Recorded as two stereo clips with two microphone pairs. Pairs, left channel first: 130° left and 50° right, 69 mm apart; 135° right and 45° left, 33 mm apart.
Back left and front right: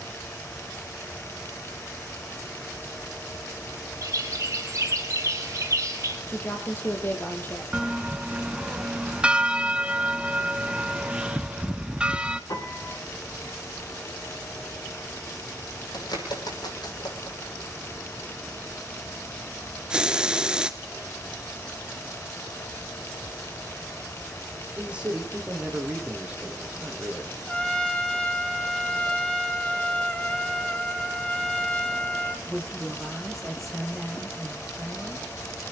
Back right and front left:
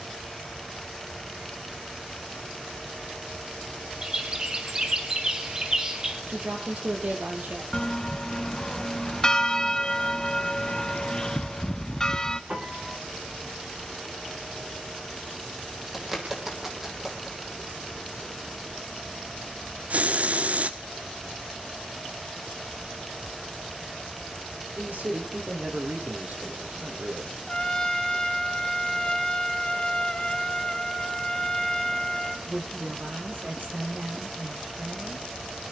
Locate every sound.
4.0 s a bird: 10° right, 3.5 m
6.3 s a woman speaking: 75° left, 4 m
7.7 s a bell: 85° right, 0.8 m
12.5 s a piano: 100° left, 6 m
15.9 s a bird: 125° left, 6.5 m
19.9 s a hiss: 25° left, 1.1 m
24.8 s a man speaking: 25° left, 6 m
27.5 s a trumpet: 175° right, 1.8 m
32.5 s a woman speaking: 45° left, 5.5 m